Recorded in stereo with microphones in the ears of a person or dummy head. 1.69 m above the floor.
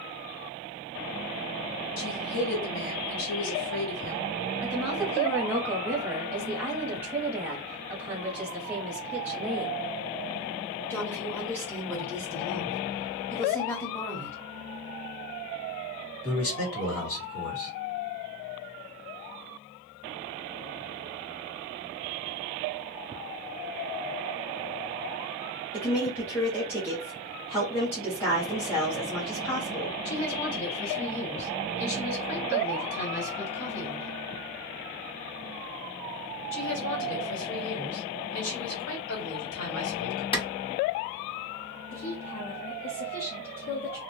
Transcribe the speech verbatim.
She hated the man, and she was afraid of him. At the mouth of the Orinoco River is the island of Trinidad, upon which is the famous Pitch Lake. John, if you understand what it is to love, you will say nothing more of it. To a respectable house, of course. The committee procured their tickets, helped them to disguise themselves as much as possible. She has wanted it for three years, and she was quite ugly the time I spilled coffee on it. She has wanted it for three years, and she was quite ugly the time I spilled coffee. The heat, however, is sufficient to kill the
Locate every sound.
2.0 s a woman speaking: 60° left (ahead or behind), 1.0 m
4.6 s a woman speaking: 10° right (ahead or behind), 0.8 m
10.9 s a woman speaking: 5° left (ahead or behind), 0.9 m
16.2 s a man speaking: 75° left (ahead or behind), 1.8 m
25.7 s a woman speaking: 10° left (ahead or behind), 0.8 m
30.1 s a woman speaking: 50° left (ahead or behind), 1.7 m
36.5 s a woman speaking: 80° left, 1.7 m
40.3 s a clap: 25° left (ahead or behind), 0.6 m
41.9 s a woman speaking: 45° left (ahead or behind), 0.8 m